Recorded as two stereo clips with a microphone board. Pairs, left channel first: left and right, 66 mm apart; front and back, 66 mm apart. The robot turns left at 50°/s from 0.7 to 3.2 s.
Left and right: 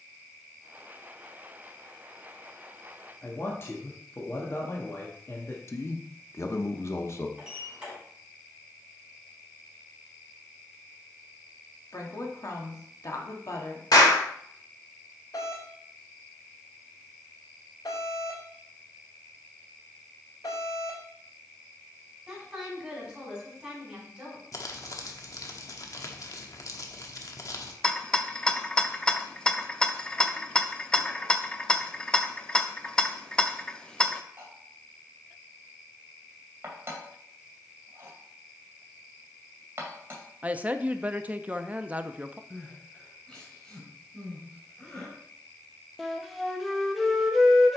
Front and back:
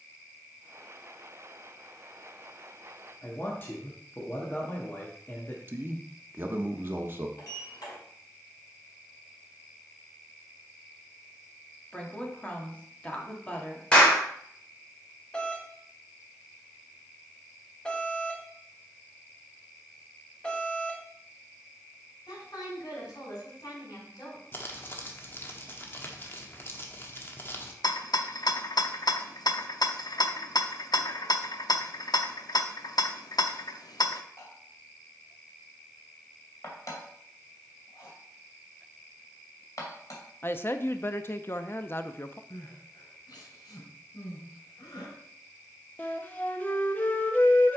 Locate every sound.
3.2 s a man speaking: 50° left, 1.3 m
5.7 s a man speaking: 130° left, 0.9 m
7.4 s a sliding door: 15° right, 5 m
11.9 s a woman speaking: 70° left, 1.6 m
13.9 s a clap: 75° left, 2 m
15.3 s a doorbell: 75° left, 4 m
22.3 s a woman speaking: 15° right, 5 m
24.5 s crumpling: 55° left, 1.0 m
27.8 s a rattle: 10° left, 0.6 m
34.4 s cutlery clinking: 35° right, 2.5 m
40.4 s a woman speaking: 30° right, 0.5 m
42.5 s crying: 10° left, 4 m
46.0 s a flute: straight ahead, 0.8 m